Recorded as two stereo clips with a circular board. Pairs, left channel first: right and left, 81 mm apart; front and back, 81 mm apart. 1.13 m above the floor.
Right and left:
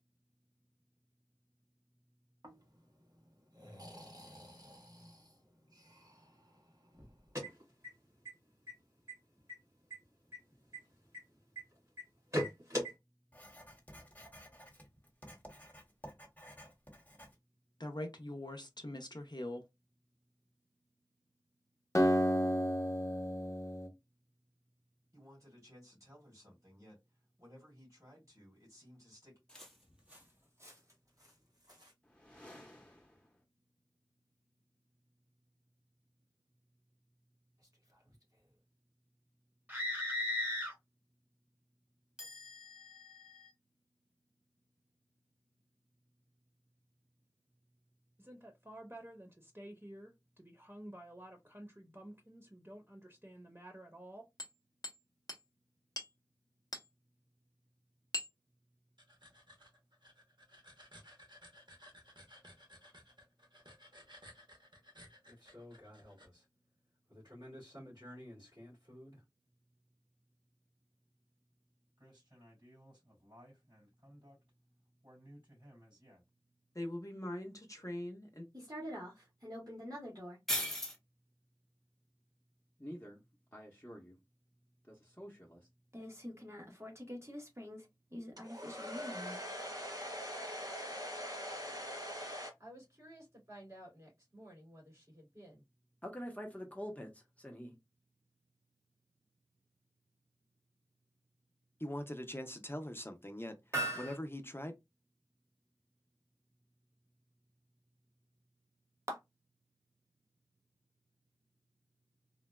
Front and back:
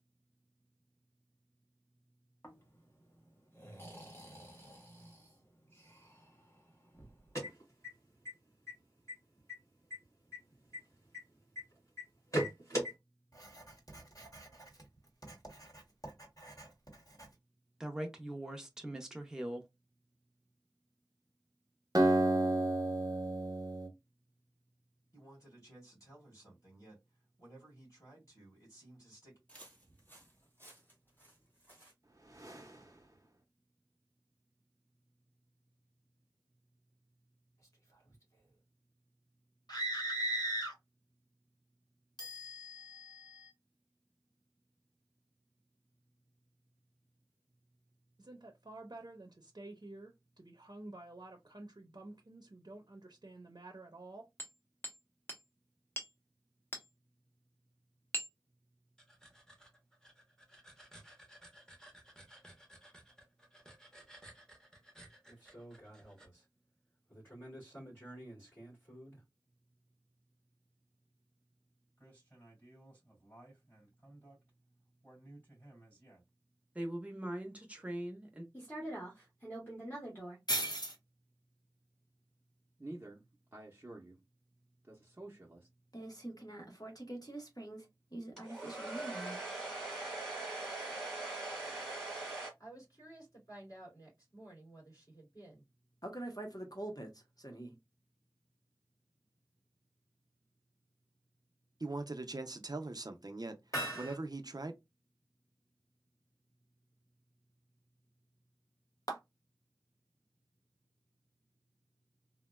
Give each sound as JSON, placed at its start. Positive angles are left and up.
{"t": 2.4, "sound": "snoring", "azimuth_deg": 60, "distance_m": 1.0}
{"t": 7.3, "sound": "an alarm", "azimuth_deg": 45, "distance_m": 2.0}
{"t": 13.3, "sound": "writing", "azimuth_deg": -25, "distance_m": 1.1}
{"t": 17.8, "sound": "a woman speaking", "azimuth_deg": -100, "distance_m": 0.5}
{"t": 21.9, "sound": "a guitar", "azimuth_deg": -140, "distance_m": 0.8}
{"t": 25.1, "sound": "a man speaking", "azimuth_deg": 45, "distance_m": 2.5}
{"t": 29.5, "sound": "footsteps", "azimuth_deg": -35, "distance_m": 1.1}
{"t": 32.0, "sound": "a whoosh", "azimuth_deg": -160, "distance_m": 0.8}
{"t": 37.6, "sound": "whispering", "azimuth_deg": 50, "distance_m": 1.6}
{"t": 39.7, "sound": "a scream", "azimuth_deg": 25, "distance_m": 1.2}
{"t": 42.2, "sound": "a chime", "azimuth_deg": 15, "distance_m": 1.4}
{"t": 48.2, "sound": "a woman speaking", "azimuth_deg": 155, "distance_m": 0.6}
{"t": 54.4, "sound": "hammering", "azimuth_deg": -60, "distance_m": 0.7}
{"t": 59.0, "sound": "breathing", "azimuth_deg": 85, "distance_m": 1.0}
{"t": 65.3, "sound": "a man speaking", "azimuth_deg": 60, "distance_m": 2.5}
{"t": 72.0, "sound": "a man speaking", "azimuth_deg": 65, "distance_m": 2.5}
{"t": 76.8, "sound": "a woman speaking", "azimuth_deg": -110, "distance_m": 0.8}
{"t": 78.5, "sound": "a woman speaking", "azimuth_deg": 60, "distance_m": 1.2}
{"t": 80.5, "sound": "breaking glass", "azimuth_deg": -5, "distance_m": 0.8}
{"t": 82.8, "sound": "a man speaking", "azimuth_deg": -140, "distance_m": 0.7}
{"t": 85.9, "sound": "a woman speaking", "azimuth_deg": 35, "distance_m": 1.1}
{"t": 88.4, "sound": "a hair dryer", "azimuth_deg": 85, "distance_m": 1.5}
{"t": 92.6, "sound": "a woman speaking", "azimuth_deg": 40, "distance_m": 2.5}
{"t": 96.0, "sound": "a man speaking", "azimuth_deg": -20, "distance_m": 0.8}
{"t": 101.8, "sound": "a man speaking", "azimuth_deg": -150, "distance_m": 0.5}
{"t": 103.7, "sound": "hammering", "azimuth_deg": 40, "distance_m": 1.7}
{"t": 109.1, "sound": "a clap", "azimuth_deg": 40, "distance_m": 0.8}